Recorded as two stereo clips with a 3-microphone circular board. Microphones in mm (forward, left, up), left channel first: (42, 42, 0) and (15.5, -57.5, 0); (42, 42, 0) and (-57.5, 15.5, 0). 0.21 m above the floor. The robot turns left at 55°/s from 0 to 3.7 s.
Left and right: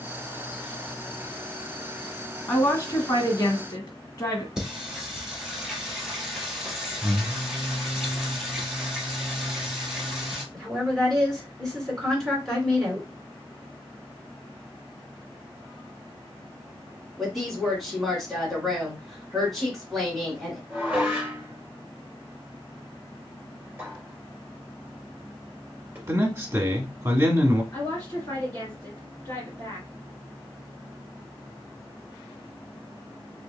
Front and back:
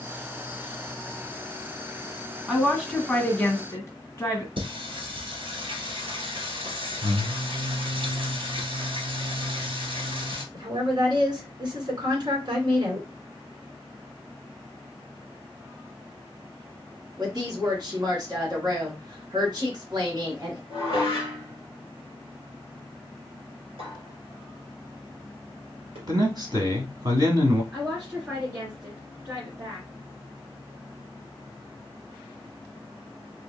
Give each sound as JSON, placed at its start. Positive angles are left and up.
{"t": 2.5, "sound": "a woman speaking", "azimuth_deg": 135, "distance_m": 1.7}
{"t": 4.6, "sound": "singing", "azimuth_deg": 170, "distance_m": 1.2}
{"t": 10.5, "sound": "a woman speaking", "azimuth_deg": 160, "distance_m": 2.5}
{"t": 17.2, "sound": "a woman speaking", "azimuth_deg": 165, "distance_m": 2.5}
{"t": 20.7, "sound": "dishes clattering", "azimuth_deg": -175, "distance_m": 2.5}
{"t": 26.1, "sound": "a man speaking", "azimuth_deg": -155, "distance_m": 1.5}
{"t": 27.7, "sound": "a woman speaking", "azimuth_deg": 120, "distance_m": 2.5}